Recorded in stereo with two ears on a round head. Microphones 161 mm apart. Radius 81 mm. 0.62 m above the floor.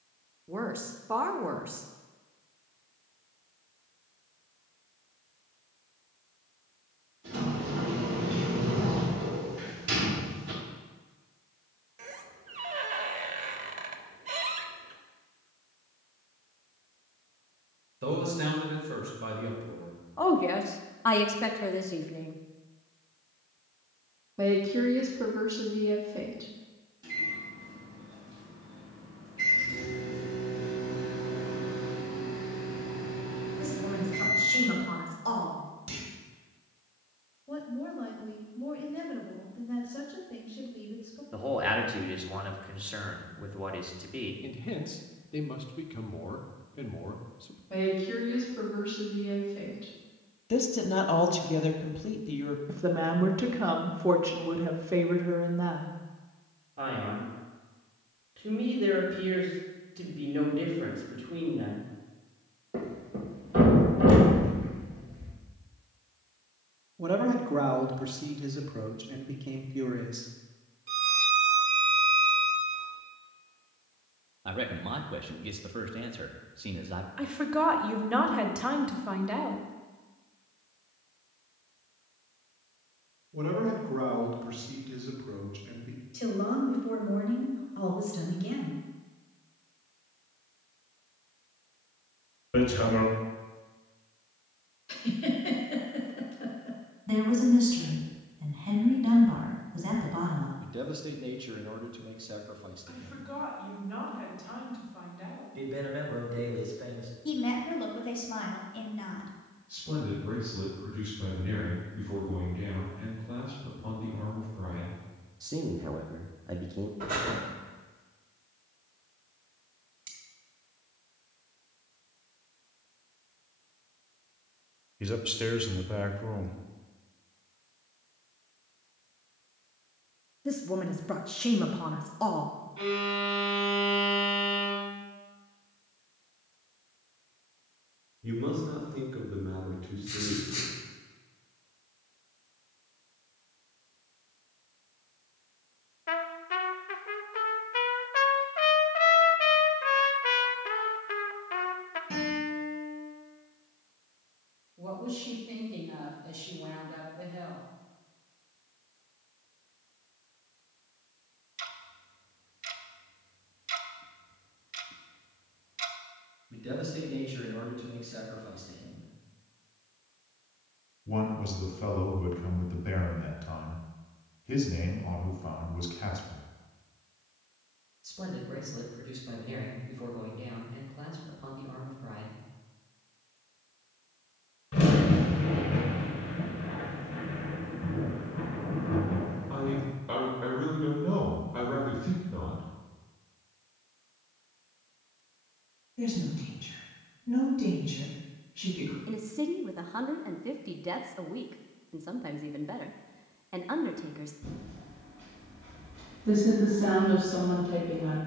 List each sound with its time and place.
0.5 s a woman speaking: 10° right (ahead or behind), 0.6 m
7.2 s a sliding door: 70° right (ahead or behind), 2.5 m
12.0 s a squeak: 45° right (ahead or behind), 0.6 m
18.0 s a man speaking: 60° right (ahead or behind), 1.9 m
20.2 s a woman speaking: 15° left (ahead or behind), 0.6 m
24.4 s a woman speaking: 20° right (ahead or behind), 0.9 m
27.0 s a microwave: 25° right (ahead or behind), 3 m
33.6 s a woman speaking: 70° right (ahead or behind), 3 m
35.9 s a clunk: 35° right (ahead or behind), 1.5 m
37.5 s a woman speaking: 10° left (ahead or behind), 2 m
41.3 s a man speaking: 5° right (ahead or behind), 1.0 m
44.4 s a man speaking: 30° left (ahead or behind), 0.7 m
47.7 s a woman speaking: 10° left (ahead or behind), 3.5 m
50.5 s a woman speaking: 35° left (ahead or behind), 0.7 m
52.7 s a woman speaking: 15° right (ahead or behind), 0.7 m
56.8 s a man speaking: 40° right (ahead or behind), 2 m
62.7 s a thud: 50° right (ahead or behind), 3 m
67.0 s a man speaking: 20° right (ahead or behind), 0.8 m
70.9 s a violin: 40° right (ahead or behind), 0.7 m
74.5 s a man speaking: 30° right (ahead or behind), 0.6 m
77.2 s a woman speaking: 5° right (ahead or behind), 0.8 m
83.3 s a man speaking: 65° right (ahead or behind), 1.5 m
86.1 s a woman speaking: 45° left (ahead or behind), 2.5 m
92.5 s hammering: 65° left (ahead or behind), 1.7 m
94.9 s a giggle: 35° left (ahead or behind), 1.5 m
97.1 s a woman speaking: 45° right (ahead or behind), 2 m
100.6 s a man speaking: 25° right (ahead or behind), 0.8 m
102.9 s a woman speaking: 5° right (ahead or behind), 3.5 m
105.5 s a man speaking: 70° right (ahead or behind), 2.5 m
107.2 s a woman speaking: 30° left (ahead or behind), 1.3 m
109.7 s a man speaking: 10° right (ahead or behind), 2.5 m
115.4 s a man speaking: 20° right (ahead or behind), 0.5 m
117.0 s breathing: 45° right (ahead or behind), 1.5 m
120.1 s cutlery clinking: 45° right (ahead or behind), 1.4 m
125.0 s a man speaking: 5° right (ahead or behind), 0.7 m
130.4 s a woman speaking: 5° left (ahead or behind), 0.7 m
132.8 s a violin: 30° right (ahead or behind), 2.0 m
138.2 s a man speaking: 70° right (ahead or behind), 2 m
140.0 s writing: 35° left (ahead or behind), 2 m
146.1 s a trumpet: 45° left (ahead or behind), 0.5 m
152.1 s a guitar: 35° right (ahead or behind), 3.5 m
154.8 s a woman speaking: 50° right (ahead or behind), 3.5 m
161.6 s ticking: 45° right (ahead or behind), 0.5 m
166.5 s a man speaking: 65° right (ahead or behind), 4 m
171.1 s a man speaking: 40° left (ahead or behind), 1.7 m
178.0 s a man speaking: 25° right (ahead or behind), 2.5 m
184.7 s a crack: 40° left (ahead or behind), 2.5 m
189.5 s a man speaking: 10° right (ahead or behind), 1.6 m
196.0 s a woman speaking: 45° left (ahead or behind), 3 m
199.1 s a woman speaking: 20° right (ahead or behind), 0.5 m
204.4 s typing on a keyboard: 70° right (ahead or behind), 3.5 m